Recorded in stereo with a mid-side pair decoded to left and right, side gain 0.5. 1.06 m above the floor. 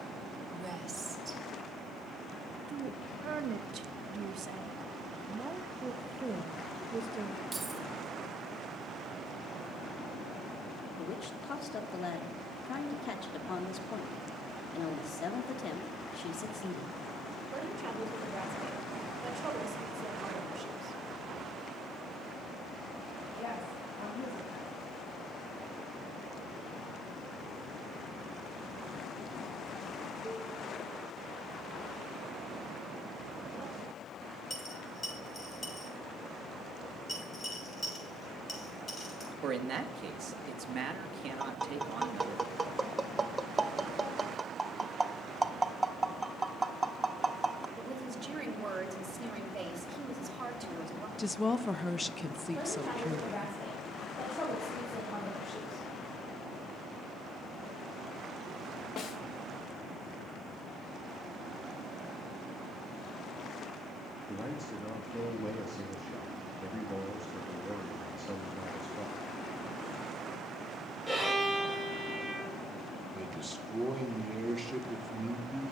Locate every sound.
0.5 s a woman speaking: 25° right, 4 m
2.7 s a woman speaking: 65° right, 0.9 m
5.3 s a woman speaking: 35° right, 0.9 m
7.5 s keys jangling: 25° right, 1.4 m
11.0 s a woman speaking: 55° left, 1.4 m
17.5 s a woman speaking: 40° right, 3 m
23.4 s a woman speaking: 55° left, 5.5 m
30.2 s a cowbell: 10° right, 2.5 m
34.5 s a dropped coin: 30° left, 3.5 m
39.4 s a man speaking: 55° right, 1.4 m
41.4 s tapping: 20° right, 0.5 m
47.8 s a woman speaking: 30° right, 2.5 m
51.2 s a woman speaking: 20° left, 0.6 m
52.5 s a woman speaking: 20° left, 4.5 m
59.0 s a snare drum: 55° left, 0.8 m
64.3 s a man speaking: 5° left, 1.3 m
71.1 s a violin: 5° left, 3.5 m
73.1 s a man speaking: 10° right, 2.5 m